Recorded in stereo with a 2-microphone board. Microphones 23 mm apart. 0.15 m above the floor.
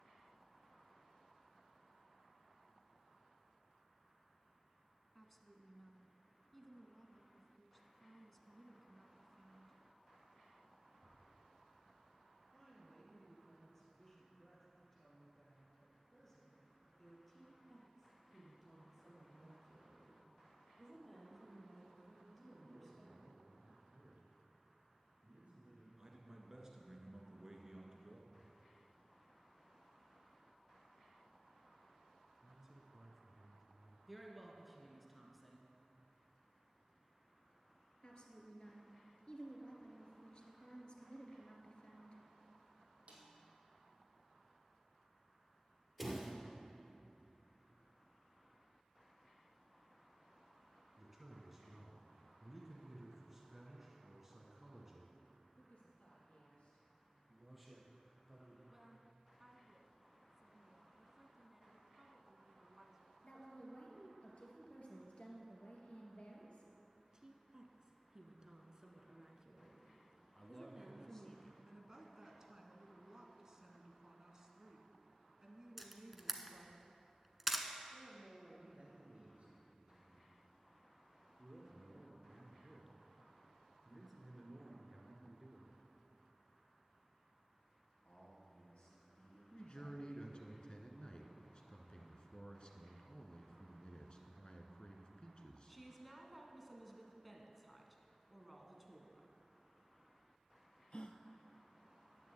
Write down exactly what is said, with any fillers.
Absolutely none. Even the logbook with which the crime was committed cannot be found. Finally, you find sufficient breadth to tell me that at present there are two facts being told somewhat miraculously. Is a man from the neighborhood of the understand? I did my best to bring him up the way he ought to go. What's it required for him to do? Very well, Miss Thompson. Absolutely none. Even the weapon with which the crime was committed cannot be found. The term is wrong. We can either for Spanish or psychology. Who is that, yes? Well, I did. Reflecting that it probably be the wiser. That while the writing of different persons is done with the right hand varies? T X, he went on somewhat oracularly. I love it. And about that time, a little luck descended upon us three, and we were enabled to write. I don't know what that means. You don't know what I'm good. The reason him and Lauren got nothing to do with it. We journeyed until ten at night, stopping at Florence named only a few minutes to buy a crate of peaches. She is now at Miss Elizabeth Bennet's side, or rather taller.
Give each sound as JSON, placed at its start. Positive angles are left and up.
{"t": 5.2, "sound": "a woman speaking", "side_deg": 5, "distance_m": 1.1}
{"t": 10.9, "sound": "a whoosh", "side_deg": -50, "distance_m": 5.0}
{"t": 12.5, "sound": "a woman speaking", "side_deg": 15, "distance_m": 3.0}
{"t": 17.3, "sound": "a woman speaking", "side_deg": 5, "distance_m": 4.0}
{"t": 22.6, "sound": "a man speaking", "side_deg": -65, "distance_m": 4.5}
{"t": 26.0, "sound": "a man speaking", "side_deg": -25, "distance_m": 2.0}
{"t": 32.4, "sound": "a man speaking", "side_deg": -20, "distance_m": 1.4}
{"t": 34.1, "sound": "a woman speaking", "side_deg": 0, "distance_m": 2.0}
{"t": 38.0, "sound": "a woman speaking", "side_deg": 45, "distance_m": 2.0}
{"t": 43.1, "sound": "a snare drum", "side_deg": -70, "distance_m": 3.0}
{"t": 46.0, "sound": "a door slam", "side_deg": -5, "distance_m": 2.0}
{"t": 51.0, "sound": "a man speaking", "side_deg": -15, "distance_m": 1.6}
{"t": 55.5, "sound": "a woman speaking", "side_deg": 65, "distance_m": 3.0}
{"t": 57.3, "sound": "a man speaking", "side_deg": -5, "distance_m": 3.5}
{"t": 58.7, "sound": "a woman speaking", "side_deg": -15, "distance_m": 1.0}
{"t": 63.2, "sound": "a woman speaking", "side_deg": 60, "distance_m": 3.0}
{"t": 67.1, "sound": "a woman speaking", "side_deg": -30, "distance_m": 1.4}
{"t": 70.3, "sound": "a man speaking", "side_deg": 25, "distance_m": 1.1}
{"t": 71.7, "sound": "a woman speaking", "side_deg": -25, "distance_m": 1.6}
{"t": 75.8, "sound": "a camera shutter", "side_deg": -10, "distance_m": 1.1}
{"t": 77.9, "sound": "a man speaking", "side_deg": -55, "distance_m": 3.0}
{"t": 81.4, "sound": "a man speaking", "side_deg": -10, "distance_m": 2.5}
{"t": 88.0, "sound": "a man speaking", "side_deg": 50, "distance_m": 3.5}
{"t": 89.5, "sound": "a man speaking", "side_deg": 45, "distance_m": 1.4}
{"t": 95.7, "sound": "a woman speaking", "side_deg": 5, "distance_m": 1.6}
{"t": 100.9, "sound": "a gasp", "side_deg": 50, "distance_m": 0.9}